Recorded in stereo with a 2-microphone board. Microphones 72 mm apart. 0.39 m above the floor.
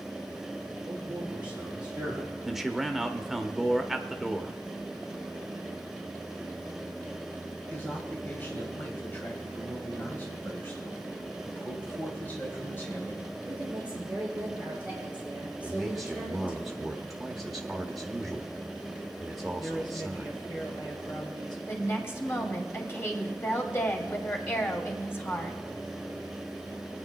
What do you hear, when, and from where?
0.9 s a man speaking: 25° right (ahead or behind), 4.5 m; by 2.4 s 10° right (ahead or behind), 6 m
2.5 s a man speaking: 5° right (ahead or behind), 0.8 m
7.7 s a man speaking: 25° left (ahead or behind), 1.9 m
13.5 s a woman speaking: 20° right (ahead or behind), 5 m
15.6 s a man speaking: centre (ahead or behind), 0.8 m
19.6 s a woman speaking: 75° left (ahead or behind), 3.5 m
21.7 s a woman speaking: 35° left (ahead or behind), 2 m